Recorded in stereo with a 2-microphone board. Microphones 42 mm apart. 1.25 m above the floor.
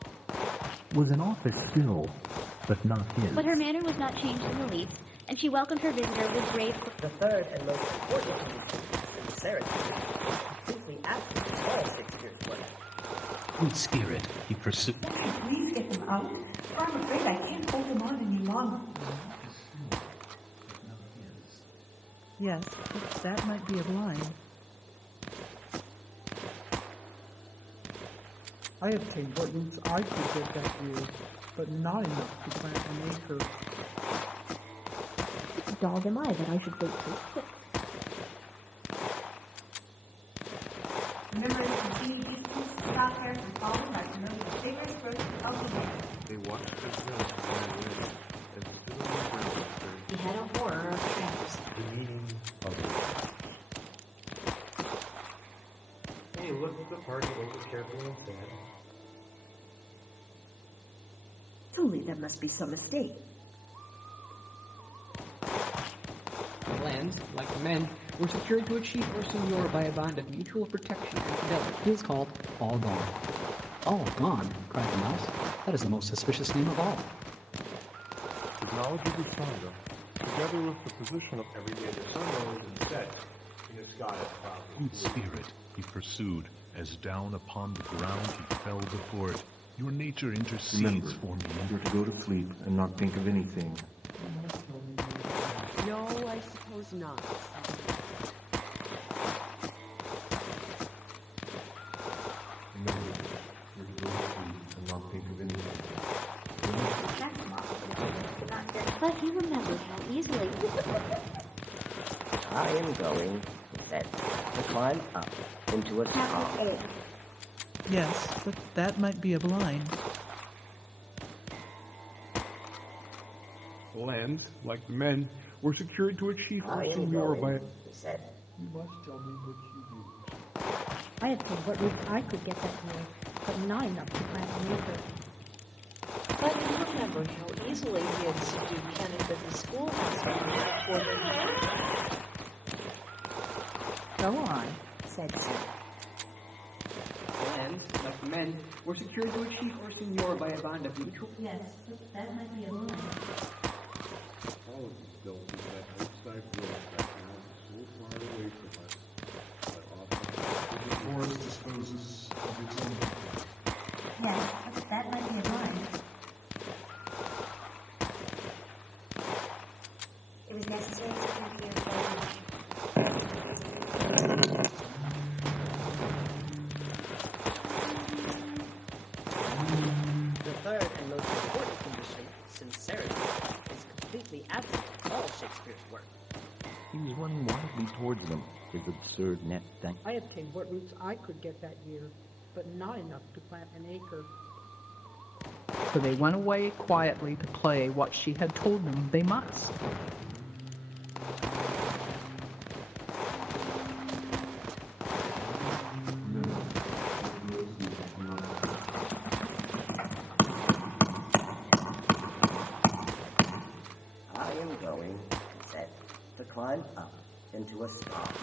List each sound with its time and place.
0.9 s a man speaking: 45° right (ahead or behind), 0.6 m
3.4 s a woman speaking: 25° left (ahead or behind), 0.8 m
7.0 s a man speaking: 70° right (ahead or behind), 1.7 m
13.6 s a man speaking: 20° left (ahead or behind), 1.3 m
15.0 s a woman speaking: 60° left (ahead or behind), 7 m
18.9 s a man speaking: 20° right (ahead or behind), 7 m
22.4 s a woman speaking: 60° left (ahead or behind), 0.6 m
28.8 s a woman speaking: 80° right, 1.1 m
35.6 s a woman speaking: 45° left (ahead or behind), 0.8 m
41.3 s a woman speaking: 70° left (ahead or behind), 10 m
46.3 s a man speaking: 40° left (ahead or behind), 3 m
50.1 s a woman speaking: 5° left (ahead or behind), 5 m
51.8 s a man speaking: 75° left (ahead or behind), 3.5 m
56.4 s a man speaking: 45° left (ahead or behind), 3 m
61.7 s a woman speaking: 55° left (ahead or behind), 1.7 m
66.7 s a man speaking: 20° right (ahead or behind), 1.1 m
71.8 s a man speaking: 10° left (ahead or behind), 1.3 m
78.6 s a man speaking: 60° right (ahead or behind), 1.0 m
81.5 s a man speaking: 30° left (ahead or behind), 4 m
84.8 s a man speaking: 20° right (ahead or behind), 0.5 m
90.7 s a man speaking: 55° right (ahead or behind), 1.1 m
94.2 s a man speaking: 70° left (ahead or behind), 10 m
95.8 s a woman speaking: 5° left (ahead or behind), 1.0 m
102.7 s a man speaking: 80° left, 5 m
107.2 s a woman speaking: 55° left (ahead or behind), 5 m
109.0 s a woman speaking: 20° left (ahead or behind), 2.5 m
110.6 s a giggle: 45° left (ahead or behind), 1.9 m
112.5 s a man speaking: 35° right (ahead or behind), 1.1 m
116.1 s a woman speaking: 80° left, 3 m
117.9 s a woman speaking: 10° right (ahead or behind), 0.5 m
123.9 s a man speaking: 45° right (ahead or behind), 0.7 m
126.6 s a man speaking: 10° left (ahead or behind), 3 m
128.6 s a man speaking: 75° left (ahead or behind), 2.5 m
131.2 s a woman speaking: 45° right (ahead or behind), 1.3 m
136.4 s a woman speaking: 5° left (ahead or behind), 3.5 m
140.2 s a squeak: 35° left (ahead or behind), 6 m
144.2 s a woman speaking: 75° right (ahead or behind), 1.2 m
147.4 s a man speaking: 35° left (ahead or behind), 2 m
151.4 s a woman speaking: centre (ahead or behind), 8.5 m
154.7 s a man speaking: 15° right (ahead or behind), 2.5 m
160.9 s a man speaking: centre (ahead or behind), 7 m
164.2 s a woman speaking: 75° left (ahead or behind), 8.5 m
170.5 s a woman speaking: 75° left (ahead or behind), 6 m
173.0 s dripping: 55° right (ahead or behind), 0.6 m
174.8 s singing: 10° right (ahead or behind), 7 m
180.4 s a man speaking: 5° left (ahead or behind), 1.7 m
186.9 s a man speaking: 35° right (ahead or behind), 0.6 m
190.0 s a woman speaking: 35° right (ahead or behind), 1.9 m
195.9 s a woman speaking: 50° left (ahead or behind), 0.7 m
200.2 s singing: 40° left (ahead or behind), 4.5 m
206.2 s a man speaking: 20° left (ahead or behind), 9.5 m
208.6 s typing on a keyboard: 50° left (ahead or behind), 2 m
214.3 s a man speaking: 80° left, 2 m